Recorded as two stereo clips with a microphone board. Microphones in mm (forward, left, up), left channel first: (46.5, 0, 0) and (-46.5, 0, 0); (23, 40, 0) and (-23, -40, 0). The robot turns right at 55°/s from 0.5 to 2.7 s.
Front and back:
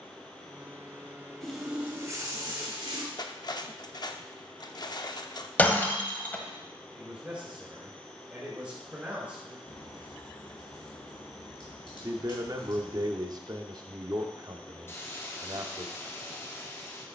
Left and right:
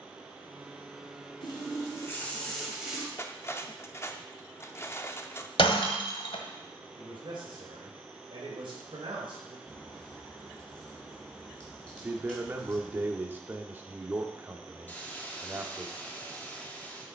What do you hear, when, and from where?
1.4 s a running tap: 85° left, 2 m; by 3.1 s 155° left, 2 m
3.2 s cutlery clinking: 10° left, 0.6 m
5.6 s breaking glass: 70° left, 1.0 m
6.9 s a man speaking: 115° right, 2.5 m
9.7 s a crack: 20° right, 2.5 m
12.0 s a man speaking: straight behind, 0.9 m
14.9 s a hiss: 10° left, 1.2 m